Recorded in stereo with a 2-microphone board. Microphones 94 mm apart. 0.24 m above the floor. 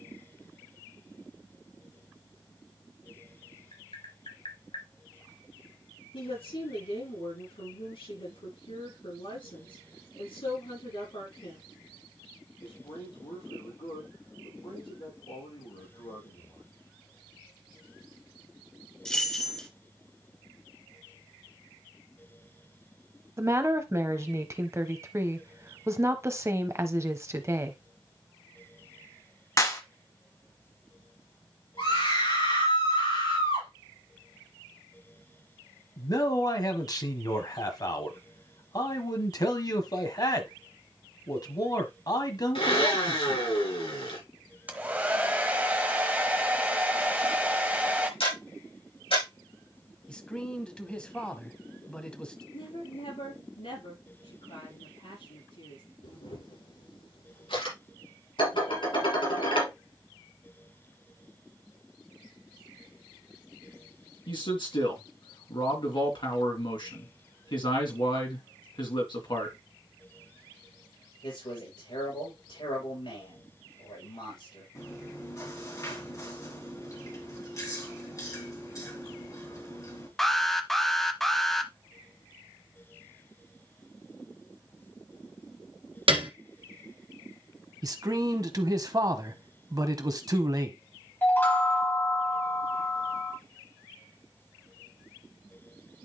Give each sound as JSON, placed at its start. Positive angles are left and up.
{"t": 3.7, "sound": "tapping", "side_deg": 70, "distance_m": 2.5}
{"t": 6.1, "sound": "a woman speaking", "side_deg": 75, "distance_m": 5.5}
{"t": 12.6, "sound": "a man speaking", "side_deg": 70, "distance_m": 6.0}
{"t": 19.1, "sound": "keys jangling", "side_deg": 5, "distance_m": 2.0}
{"t": 23.4, "sound": "a woman speaking", "side_deg": -30, "distance_m": 1.0}
{"t": 29.6, "sound": "a clap", "side_deg": 40, "distance_m": 1.3}
{"t": 31.8, "sound": "a scream", "side_deg": 75, "distance_m": 5.5}
{"t": 36.0, "sound": "a man speaking", "side_deg": 45, "distance_m": 1.2}
{"t": 42.5, "sound": "a blender", "side_deg": 70, "distance_m": 2.5}
{"t": 44.7, "sound": "a hair dryer", "side_deg": -15, "distance_m": 1.1}
{"t": 48.2, "sound": "ticking", "side_deg": 80, "distance_m": 4.5}
{"t": 50.1, "sound": "a man speaking", "side_deg": 10, "distance_m": 1.3}
{"t": 52.5, "sound": "a woman speaking", "side_deg": 75, "distance_m": 5.0}
{"t": 56.0, "sound": "a camera shutter", "side_deg": 75, "distance_m": 7.0}
{"t": 58.4, "sound": "dishes clattering", "side_deg": 65, "distance_m": 3.5}
{"t": 64.3, "sound": "a man speaking", "side_deg": 60, "distance_m": 3.0}
{"t": 71.2, "sound": "a man speaking", "side_deg": 65, "distance_m": 5.5}
{"t": 74.8, "sound": "chewing", "side_deg": 35, "distance_m": 2.5}
{"t": 80.2, "sound": "an alarm", "side_deg": 5, "distance_m": 0.9}
{"t": 86.1, "sound": "a piano", "side_deg": -80, "distance_m": 1.3}
{"t": 87.8, "sound": "a man speaking", "side_deg": -45, "distance_m": 1.2}
{"t": 91.2, "sound": "a chime", "side_deg": 20, "distance_m": 2.0}